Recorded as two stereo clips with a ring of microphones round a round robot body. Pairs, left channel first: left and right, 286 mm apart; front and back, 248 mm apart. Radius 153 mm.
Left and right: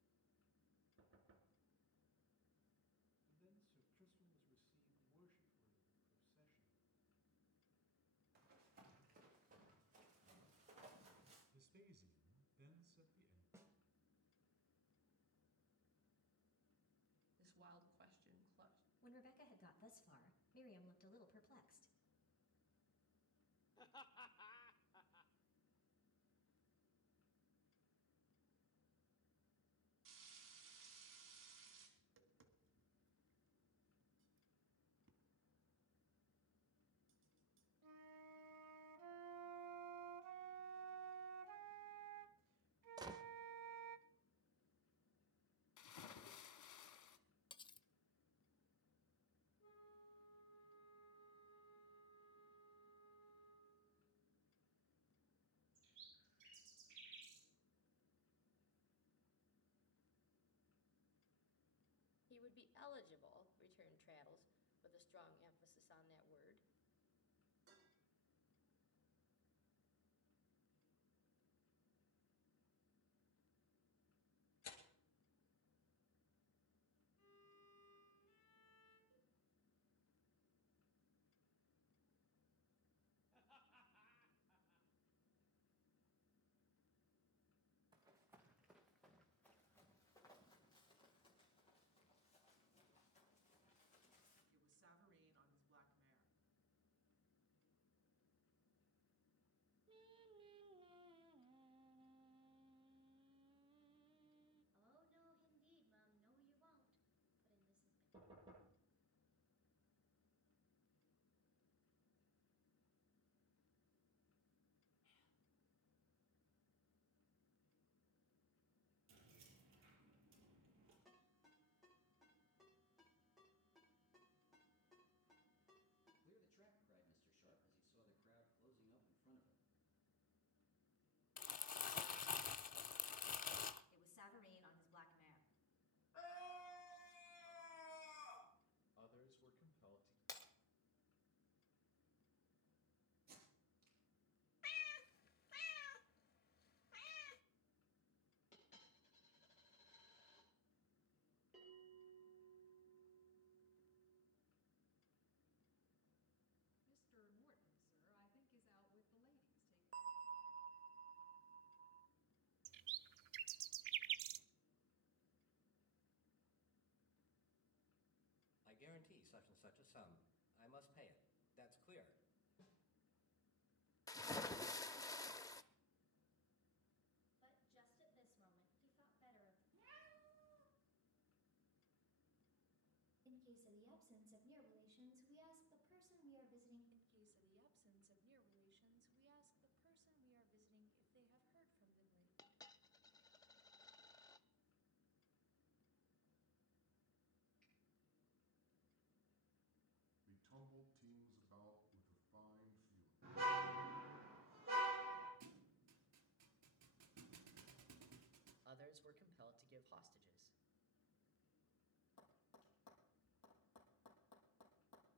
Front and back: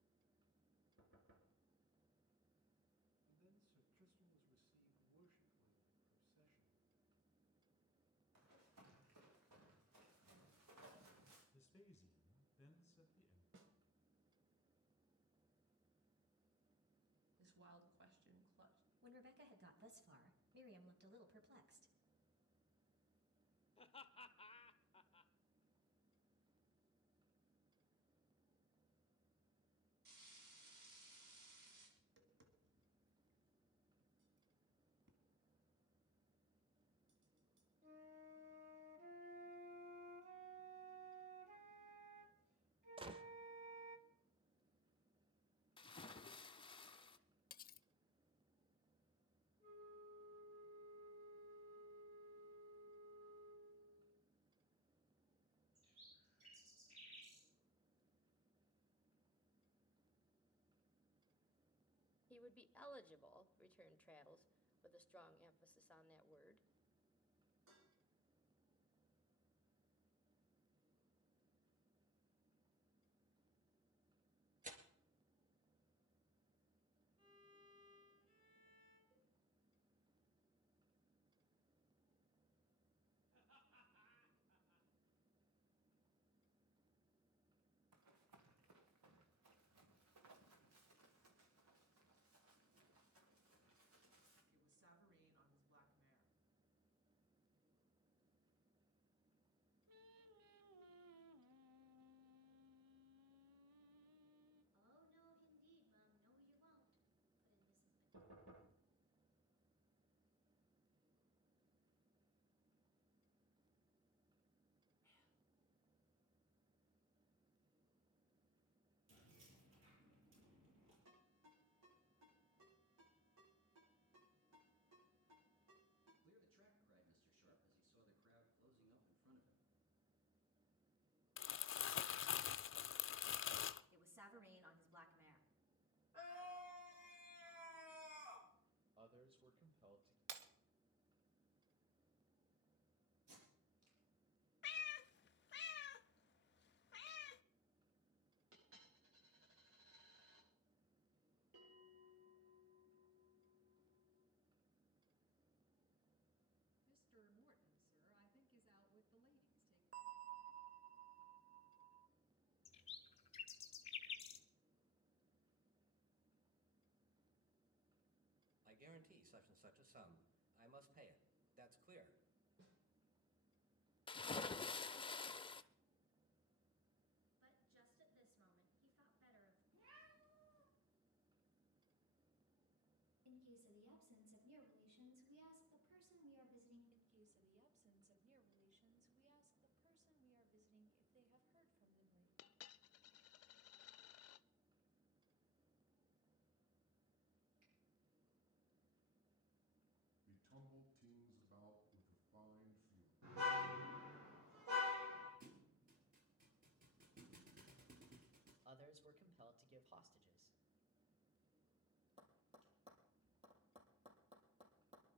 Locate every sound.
1.0 s knocking: 135° right, 3 m
3.3 s a man speaking: 175° left, 4.5 m
8.3 s running footsteps: 150° right, 7.5 m; by 11.4 s 160° right, 7 m
11.5 s a man speaking: 75° right, 1.8 m
13.5 s a snare drum: 170° right, 1.8 m
17.4 s a woman speaking: 140° right, 2.5 m
19.0 s a woman speaking: 145° left, 3 m
23.8 s laughter: 30° left, 1.0 m
30.1 s frying: 130° right, 4 m
32.0 s tapping: 135° right, 1.7 m
37.8 s a flute: 115° right, 1.0 m
43.0 s a gunshot: 145° right, 0.9 m
45.8 s a splash: 70° left, 1.1 m
47.5 s cutlery clinking: 25° left, 0.6 m
49.6 s a flute: 130° left, 4 m
55.8 s a bird: 115° right, 7.5 m
62.3 s a woman speaking: 80° left, 1.2 m
67.7 s dishes clattering: 140° right, 3 m
74.6 s tearing paper: 125° left, 2.5 m
77.2 s a violin: 115° left, 5.5 m
79.1 s a cowbell: 115° right, 5.5 m
83.3 s laughter: straight behind, 2.5 m
87.9 s running footsteps: 165° right, 2 m; by 94.4 s 155° left, 7 m
94.5 s a woman speaking: 135° right, 2.5 m
99.9 s singing: 160° right, 1.0 m
104.7 s a woman speaking: 175° right, 5 m
108.1 s knocking: 165° right, 9 m
115.0 s whispering: 75° left, 1.8 m
119.1 s keys jangling: 135° right, 6.5 m
121.0 s a ringtone: straight behind, 9.5 m
126.2 s a man speaking: 155° left, 5 m
131.4 s crumpling: 30° left, 0.7 m
133.9 s a woman speaking: 100° left, 4 m
136.1 s a scream: 115° left, 3.5 m
139.0 s a man speaking: 120° left, 1.6 m
140.3 s breaking glass: 170° left, 1.4 m
143.3 s tape being pulled: 150° right, 5.5 m
144.6 s a cat meowing: 40° left, 0.5 m
148.5 s a dropped coin: 155° left, 8 m
151.5 s a bell: straight behind, 9 m
156.9 s a woman speaking: 115° left, 4.5 m
159.9 s a bell: 140° right, 0.9 m
162.7 s a bird: 70° right, 0.6 m
168.7 s a man speaking: 140° left, 2.0 m
172.6 s a snare drum: 140° left, 8.5 m
174.1 s a splash: 30° left, 0.7 m
177.4 s a woman speaking: 160° left, 6 m
179.7 s a cat meowing: 135° right, 3.5 m
183.2 s a woman speaking: 170° right, 7 m
186.9 s a woman speaking: 125° right, 1.7 m
192.4 s a dropped coin: 15° left, 0.5 m
197.6 s a finger snap: 175° left, 8 m
200.3 s a man speaking: 130° right, 2.5 m
203.2 s a car horn: 145° right, 9.5 m
205.4 s a thud: 120° right, 1.8 m
208.7 s a man speaking: 125° right, 1.3 m
212.2 s tapping: 115° left, 4 m